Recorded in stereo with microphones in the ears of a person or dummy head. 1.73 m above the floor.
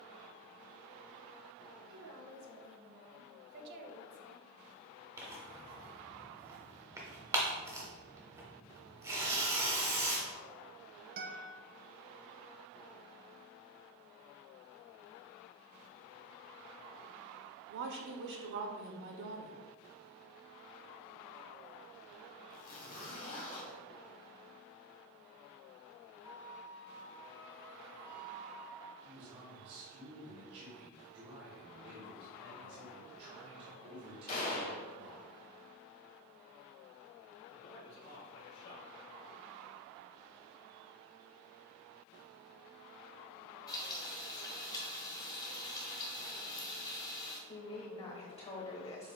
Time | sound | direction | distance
1.9 | a woman speaking | 85° right | 1.7 m
5.2 | tearing paper | 20° right (ahead or behind) | 0.7 m
11.2 | a guitar | 60° right (ahead or behind) | 0.6 m
17.7 | a woman speaking | 60° right (ahead or behind) | 0.6 m
22.5 | a zipper | 45° left (ahead or behind) | 1.1 m
26.2 | a flute | 20° right (ahead or behind) | 0.7 m
29.1 | a man speaking | 35° right (ahead or behind) | 1.3 m
34.3 | a gunshot | 45° left (ahead or behind) | 1.3 m
37.5 | a man speaking | 60° left (ahead or behind) | 1.1 m
43.7 | frying | 30° left (ahead or behind) | 1.1 m
47.5 | a woman speaking | 30° left (ahead or behind) | 1.1 m